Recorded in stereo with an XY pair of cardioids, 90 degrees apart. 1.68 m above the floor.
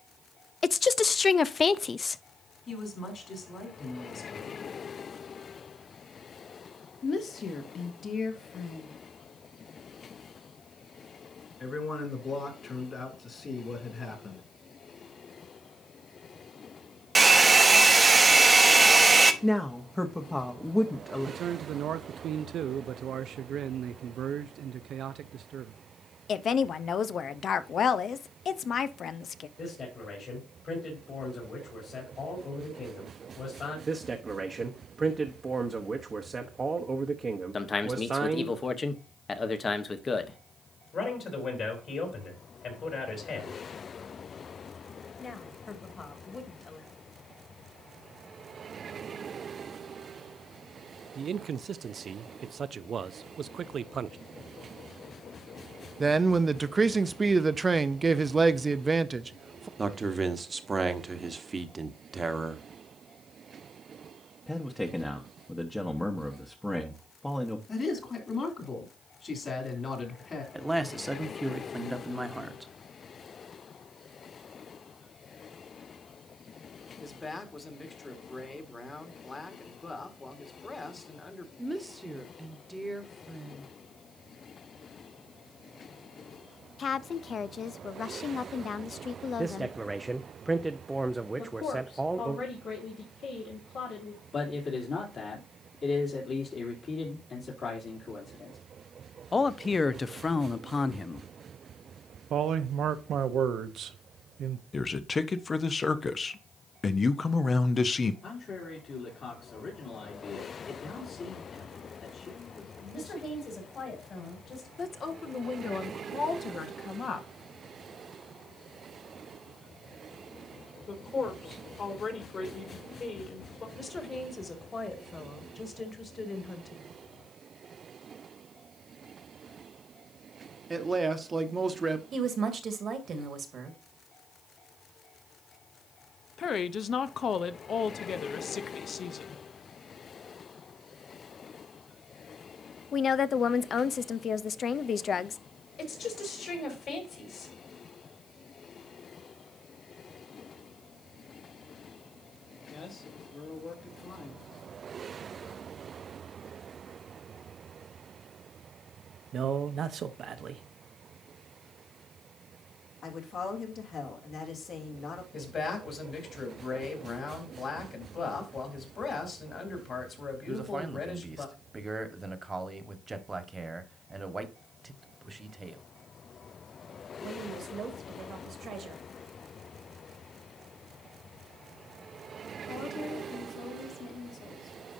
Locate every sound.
0.6 s a woman speaking: 40° left, 0.6 m
2.7 s a woman speaking: 50° left, 4 m
7.0 s a woman speaking: 55° left, 2.0 m
11.6 s a man speaking: 45° left, 3 m
17.1 s a hair dryer: 30° right, 1.0 m
19.4 s a woman speaking: 15° left, 1.0 m
21.3 s a man speaking: 70° right, 0.5 m
26.3 s a woman speaking: 60° left, 0.7 m
29.6 s a man speaking: 50° left, 3.5 m
33.9 s a man speaking: 35° right, 1.0 m
37.5 s a man speaking: 35° left, 1.2 m
40.9 s a man speaking: 60° left, 4 m
45.2 s a woman speaking: 40° left, 2.5 m
51.1 s a man speaking: 55° right, 0.5 m
56.0 s a man speaking: 30° right, 0.6 m
59.8 s a man speaking: 30° right, 1.2 m
64.5 s a man speaking: 15° left, 1.2 m
67.7 s a man speaking: 45° left, 3 m
70.5 s a man speaking: 10° right, 1.2 m
77.0 s a man speaking: 35° left, 1.8 m
81.6 s a woman speaking: 5° right, 1.3 m
86.8 s a woman speaking: 55° left, 0.5 m
89.4 s a man speaking: 20° right, 0.6 m
91.4 s a woman speaking: 70° left, 1.9 m
94.3 s a man speaking: 60° left, 3 m
99.3 s a man speaking: 35° left, 0.7 m
102.3 s a man speaking: 70° right, 0.9 m
104.7 s a man speaking: 40° left, 0.8 m
108.2 s a man speaking: 60° left, 3 m
112.9 s a woman speaking: 60° left, 4.5 m
114.8 s a woman speaking: 60° left, 1.4 m
120.9 s a woman speaking: 50° left, 3 m
123.8 s a woman speaking: 35° left, 2 m
130.7 s a man speaking: 30° right, 1.1 m
132.1 s a woman speaking: 60° right, 1.8 m
136.4 s a woman speaking: 60° left, 0.7 m
142.9 s a woman speaking: 55° left, 0.6 m
145.8 s a woman speaking: 65° left, 5 m
152.7 s a man speaking: 55° left, 2 m
159.3 s a man speaking: 65° right, 1.1 m
163.0 s a woman speaking: 65° left, 2.5 m
165.3 s a man speaking: 55° left, 3.5 m
170.5 s a man speaking: 25° right, 1.4 m
177.2 s a woman speaking: 65° right, 1.9 m
182.7 s a woman speaking: 60° left, 3 m